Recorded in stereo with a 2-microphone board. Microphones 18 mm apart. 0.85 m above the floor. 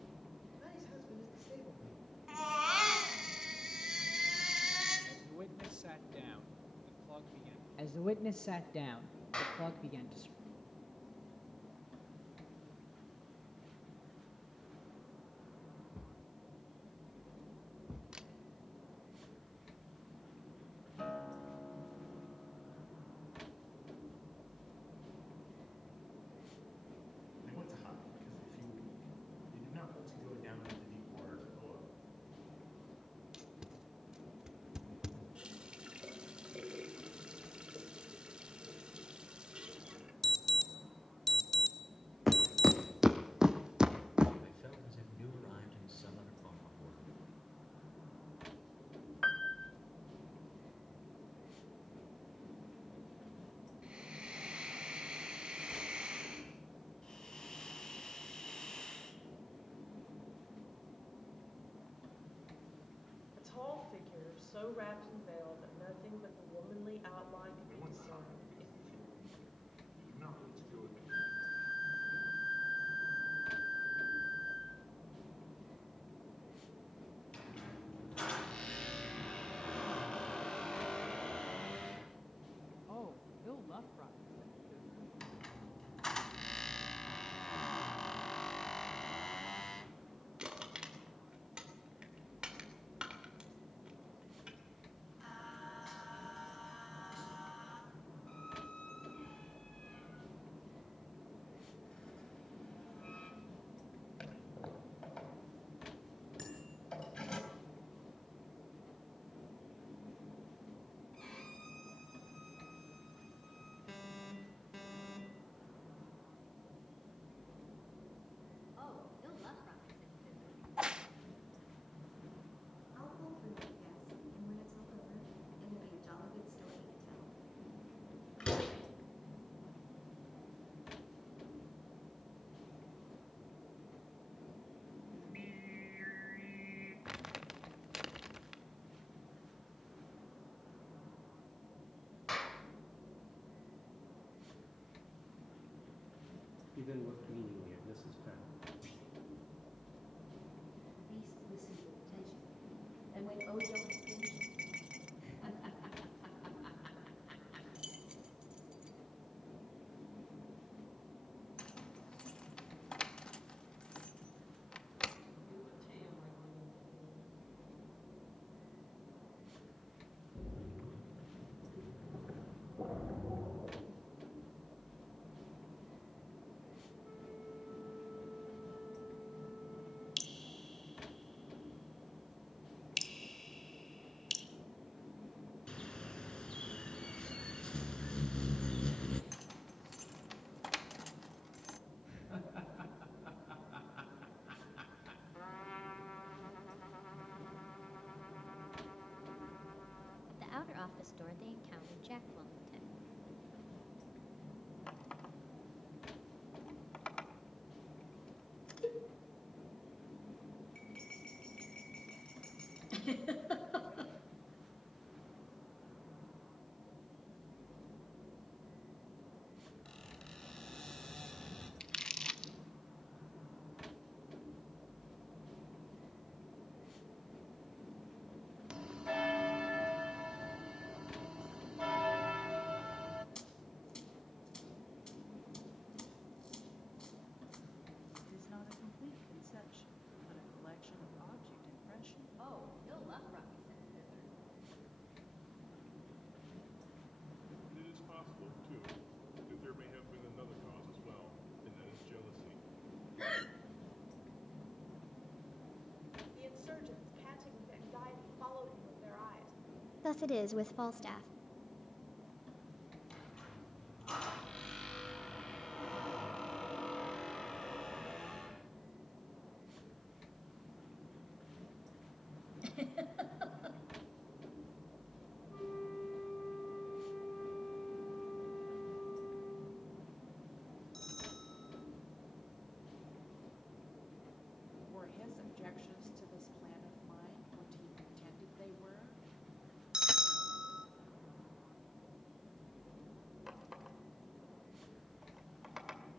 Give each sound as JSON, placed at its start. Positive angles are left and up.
{"t": 0.6, "sound": "a man speaking", "side_deg": -10, "distance_m": 2.5}
{"t": 2.3, "sound": "a baby crying", "side_deg": -30, "distance_m": 5.0}
{"t": 5.1, "sound": "a man speaking", "side_deg": -65, "distance_m": 0.9}
{"t": 7.8, "sound": "a man speaking", "side_deg": 45, "distance_m": 0.7}
{"t": 9.3, "sound": "a clap", "side_deg": 60, "distance_m": 3.5}
{"t": 15.9, "sound": "a thud", "side_deg": -25, "distance_m": 2.5}
{"t": 18.1, "sound": "a camera shutter", "side_deg": -45, "distance_m": 1.0}
{"t": 21.0, "sound": "a guitar", "side_deg": 20, "distance_m": 1.3}
{"t": 27.4, "sound": "a man speaking", "side_deg": 10, "distance_m": 7.5}
{"t": 33.3, "sound": "tape being pulled", "side_deg": -40, "distance_m": 1.4}
{"t": 35.4, "sound": "a running tap", "side_deg": -80, "distance_m": 1.8}
{"t": 40.2, "sound": "an alarm", "side_deg": 30, "distance_m": 1.7}
{"t": 42.3, "sound": "footsteps", "side_deg": 0, "distance_m": 2.0}
{"t": 44.4, "sound": "a man speaking", "side_deg": 55, "distance_m": 3.5}
{"t": 49.2, "sound": "a piano", "side_deg": 50, "distance_m": 0.6}
{"t": 53.8, "sound": "a hiss", "side_deg": -80, "distance_m": 5.0}
{"t": 57.0, "sound": "a hiss", "side_deg": 50, "distance_m": 3.5}
{"t": 63.4, "sound": "a woman speaking", "side_deg": 25, "distance_m": 3.5}
{"t": 67.7, "sound": "a man speaking", "side_deg": -60, "distance_m": 7.0}
{"t": 71.1, "sound": "a flute", "side_deg": -5, "distance_m": 0.6}
{"t": 77.3, "sound": "a squeak", "side_deg": 80, "distance_m": 8.0}
{"t": 82.9, "sound": "a woman speaking", "side_deg": 55, "distance_m": 0.7}
{"t": 85.2, "sound": "a squeak", "side_deg": 35, "distance_m": 0.9}
{"t": 90.4, "sound": "crushing", "side_deg": -60, "distance_m": 3.0}
{"t": 95.2, "sound": "singing", "side_deg": 5, "distance_m": 7.5}
{"t": 98.3, "sound": "a squeak", "side_deg": 85, "distance_m": 3.5}
{"t": 104.2, "sound": "a toilet flushing", "side_deg": 55, "distance_m": 4.0}
{"t": 106.4, "sound": "a bicycle bell", "side_deg": 40, "distance_m": 8.5}
{"t": 111.1, "sound": "a violin", "side_deg": 45, "distance_m": 5.5}
{"t": 113.9, "sound": "an alarm", "side_deg": -5, "distance_m": 2.0}
{"t": 118.8, "sound": "a woman speaking", "side_deg": 0, "distance_m": 3.0}
{"t": 120.6, "sound": "a crack", "side_deg": -65, "distance_m": 1.0}
{"t": 123.0, "sound": "a woman speaking", "side_deg": 40, "distance_m": 9.0}
{"t": 128.4, "sound": "a door slam", "side_deg": 60, "distance_m": 7.5}
{"t": 135.1, "sound": "singing", "side_deg": -45, "distance_m": 1.3}
{"t": 137.1, "sound": "crumpling", "side_deg": -25, "distance_m": 0.6}
{"t": 142.3, "sound": "a clap", "side_deg": 15, "distance_m": 3.0}
{"t": 146.8, "sound": "a man speaking", "side_deg": -35, "distance_m": 2.0}
{"t": 148.8, "sound": "a clunk", "side_deg": 10, "distance_m": 8.0}
{"t": 151.0, "sound": "a woman speaking", "side_deg": 20, "distance_m": 3.5}
{"t": 153.4, "sound": "cutlery clinking", "side_deg": -75, "distance_m": 0.5}
{"t": 155.2, "sound": "laughter", "side_deg": 10, "distance_m": 8.5}
{"t": 157.8, "sound": "keys jangling", "side_deg": -60, "distance_m": 1.6}
{"t": 161.6, "sound": "keys jangling", "side_deg": 65, "distance_m": 0.8}
{"t": 165.3, "sound": "a woman speaking", "side_deg": 55, "distance_m": 8.5}
{"t": 170.3, "sound": "a splash", "side_deg": -40, "distance_m": 6.5}
{"t": 177.0, "sound": "a flute", "side_deg": -60, "distance_m": 6.0}
{"t": 180.2, "sound": "dripping", "side_deg": 20, "distance_m": 1.0}
{"t": 185.7, "sound": "a bird", "side_deg": 65, "distance_m": 2.0}
{"t": 189.3, "sound": "keys jangling", "side_deg": 0, "distance_m": 0.5}
{"t": 192.1, "sound": "laughter", "side_deg": -10, "distance_m": 6.0}
{"t": 195.3, "sound": "a trumpet", "side_deg": 80, "distance_m": 2.0}
{"t": 200.3, "sound": "a woman speaking", "side_deg": -15, "distance_m": 1.0}
{"t": 204.9, "sound": "a running tap", "side_deg": 85, "distance_m": 1.0}
{"t": 208.8, "sound": "a cowbell", "side_deg": 35, "distance_m": 1.6}
{"t": 210.8, "sound": "cutlery clinking", "side_deg": 60, "distance_m": 5.0}
{"t": 212.9, "sound": "a giggle", "side_deg": 70, "distance_m": 2.5}
{"t": 219.8, "sound": "a squeak", "side_deg": 45, "distance_m": 3.5}
{"t": 221.8, "sound": "crumpling", "side_deg": 50, "distance_m": 1.0}
{"t": 228.7, "sound": "a bell", "side_deg": -55, "distance_m": 0.5}
{"t": 233.3, "sound": "a dropped coin", "side_deg": 50, "distance_m": 2.0}
{"t": 238.2, "sound": "a woman speaking", "side_deg": 55, "distance_m": 1.7}
{"t": 242.4, "sound": "a woman speaking", "side_deg": -75, "distance_m": 4.5}
{"t": 247.7, "sound": "a man speaking", "side_deg": -65, "distance_m": 2.0}
{"t": 253.2, "sound": "breathing", "side_deg": 40, "distance_m": 0.9}
{"t": 256.4, "sound": "a woman speaking", "side_deg": -60, "distance_m": 3.5}
{"t": 260.0, "sound": "a woman speaking", "side_deg": 25, "distance_m": 0.5}
{"t": 263.1, "sound": "a squeak", "side_deg": 50, "distance_m": 9.0}
{"t": 272.6, "sound": "a giggle", "side_deg": -80, "distance_m": 1.9}
{"t": 275.5, "sound": "a flute", "side_deg": 85, "distance_m": 9.0}
{"t": 280.9, "sound": "a bell", "side_deg": 20, "distance_m": 1.6}
{"t": 284.9, "sound": "a woman speaking", "side_deg": 45, "distance_m": 1.9}
{"t": 289.9, "sound": "a bell", "side_deg": -45, "distance_m": 1.0}
{"t": 293.5, "sound": "a running tap", "side_deg": -15, "distance_m": 2.5}